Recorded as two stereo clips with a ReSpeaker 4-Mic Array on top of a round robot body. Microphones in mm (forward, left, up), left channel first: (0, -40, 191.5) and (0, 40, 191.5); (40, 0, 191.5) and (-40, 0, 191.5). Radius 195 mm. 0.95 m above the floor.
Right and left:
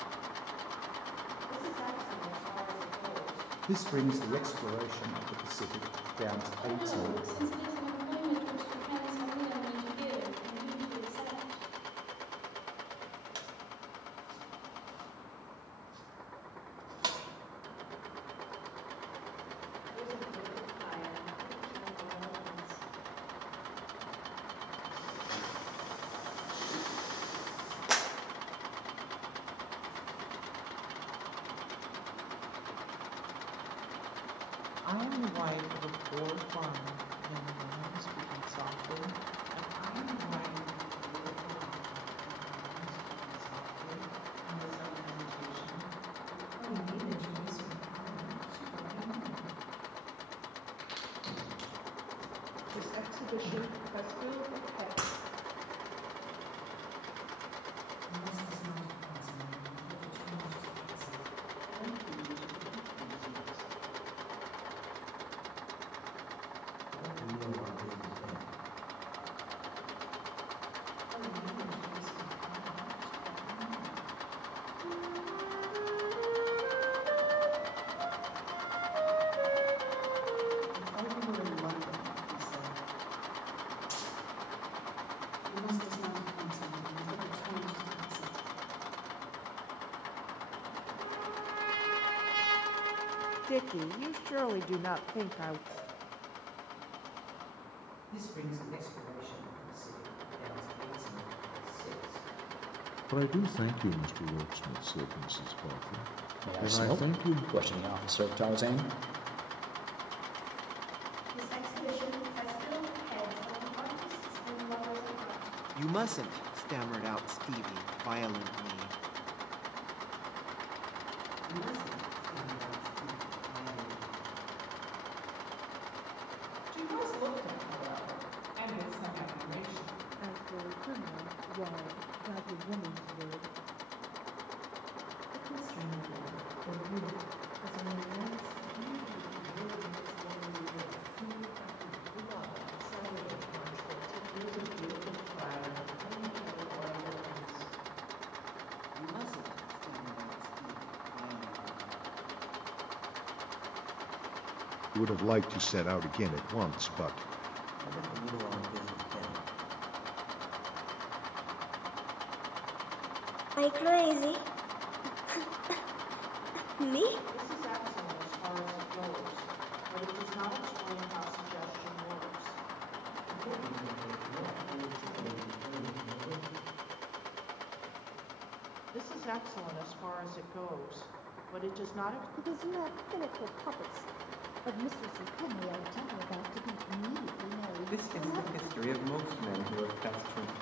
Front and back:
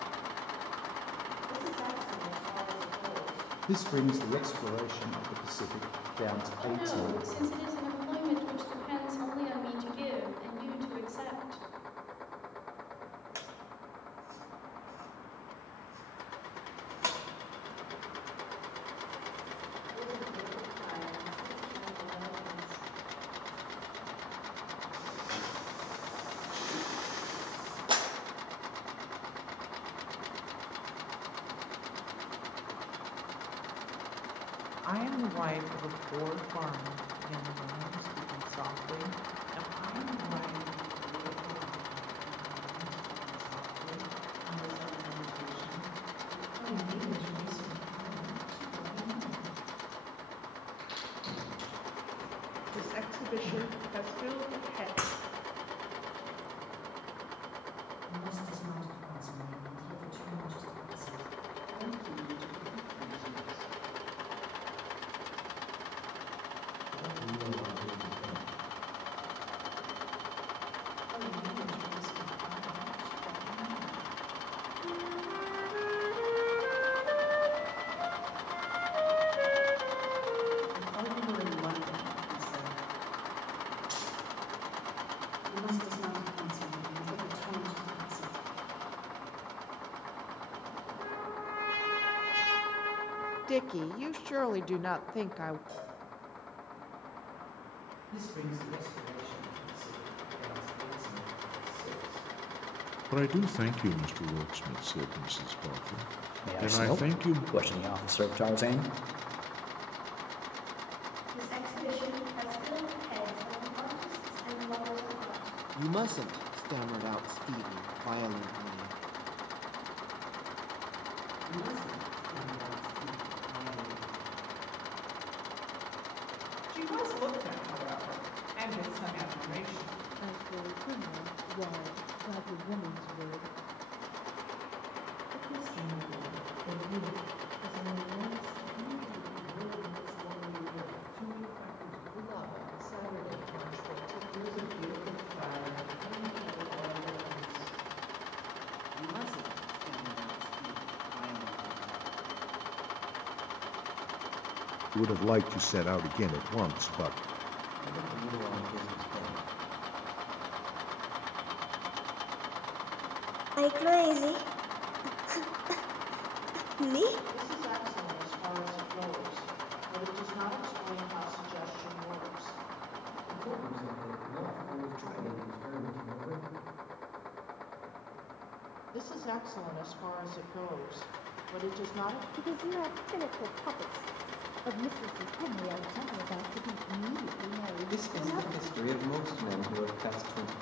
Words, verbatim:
This brings the exploration of the Pacific down to eighteen. No, since it is an employment which depends only on me to give and you to accept. I am the wife of a poor farmer, young man speaking softly, and I am the wife of a poor farmer, young man speaking softly, and the neighbors racing This exhibition has filled his head. Unless this night passing means what it turns to fancy, and to you to the species. Dickie, you surely do not think I... This brings the exploration of the Pacific down to eighteen plus six. But I do thank you, Mister Rokesmith, said Missus Parker. May I and smoke? I thank you... questioned the officer of Tarzan. This exhibition has filled the heads of the artists and lovers of art. You mustn't, stammered out Stevie violently. You mustn't, stammered out Stevie violently. She was looked at, however, and with some admiration. As for a criminal, why, that's a woman's word. But this young girl, though beautiful, has only once... Beauty more makes one weary. Two factors of Ulava, Saturday, March fourteenth. Here's a beautiful flower, ten-petaled wild rose. You mustn't, stammered out Stevie violently. I would have liked to set out again at once, but... I looked a little on business bent. Are you crazy? Me? This is excellent as far as it goes, but it does not explain how suggestion works. The point is that we're not all entirely independent, remember? This is excellent as far as it goes, but it does not... It is not clinical puppets of Missus Henrietta Temple about to be immediately married. This is the history of most men who have passed twenty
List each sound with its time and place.
1.5 s a woman speaking: 140° right, 3 m; by 4.7 s 160° right, 7 m
3.7 s a man speaking: 40° left, 0.8 m
6.6 s a woman speaking: 95° left, 5 m
13.3 s a squeak: 125° left, 0.6 m
19.9 s a woman speaking: 170° left, 5.5 m
24.9 s breathing: 125° right, 3.5 m
27.9 s a clap: 175° left, 1.3 m
34.8 s a woman speaking: 110° left, 1.1 m
39.7 s a woman speaking: 170° right, 8.5 m
46.6 s a woman speaking: 150° right, 6.5 m
50.8 s a crack: 175° right, 6.5 m
52.7 s a woman speaking: 75° left, 1.7 m
55.0 s breaking glass: 110° left, 2 m
58.1 s a woman speaking: 160° right, 6.5 m
61.7 s a woman speaking: 155° left, 3 m
66.9 s a man speaking: 140° right, 5 m
71.1 s a woman speaking: 90° left, 3.5 m
74.8 s a flute: 100° left, 1.2 m
80.7 s a woman speaking: 70° left, 3 m
83.9 s a dropped coin: 150° right, 4 m
85.5 s a woman speaking: 120° right, 3.5 m
91.0 s a trumpet: 120° left, 3 m
93.5 s a woman speaking: 75° right, 0.6 m
95.7 s a cowbell: 165° right, 2.5 m
98.1 s a man speaking: 150° right, 7.5 m
103.1 s a man speaking: 90° right, 0.7 m
106.5 s a man speaking: 60° left, 0.9 m
111.3 s a woman speaking: 145° right, 6.5 m
115.8 s a man speaking: 170° left, 0.6 m
121.4 s a man speaking: 170° right, 9 m
126.7 s a woman speaking: 100° left, 4 m
130.2 s a woman speaking: 30° left, 0.8 m
135.3 s a woman speaking: 155° right, 1.9 m
138.6 s a man speaking: 155° left, 2.5 m
142.1 s a woman speaking: 40° right, 2 m
144.3 s a woman speaking: 170° right, 9 m
148.9 s a man speaking: 105° left, 1.8 m
154.9 s a man speaking: 20° right, 0.6 m
157.8 s a man speaking: 30° left, 2 m
163.6 s laughter: 140° right, 0.8 m
167.3 s a woman speaking: 155° right, 3 m
173.3 s a man speaking: 115° left, 4 m
178.9 s a woman speaking: 15° right, 1.8 m
182.4 s a woman speaking: 65° left, 0.8 m
185.4 s a woman speaking: 60° right, 0.7 m
187.9 s a man speaking: 25° right, 1.8 m